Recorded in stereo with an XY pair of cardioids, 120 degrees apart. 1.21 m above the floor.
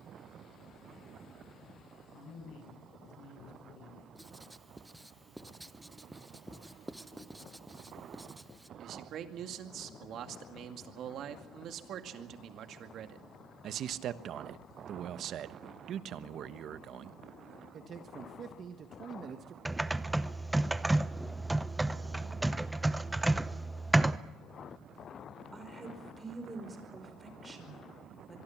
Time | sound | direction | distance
2.1 | a man speaking | 65° left | 7.5 m
4.2 | writing | 5° right | 0.6 m
8.8 | a man speaking | 60° right | 2 m
13.6 | a man speaking | 55° right | 1.2 m
17.7 | a man speaking | 45° right | 1.4 m
19.6 | typing on a keyboard | 5° right | 0.7 m
25.5 | a woman speaking | 20° right | 5 m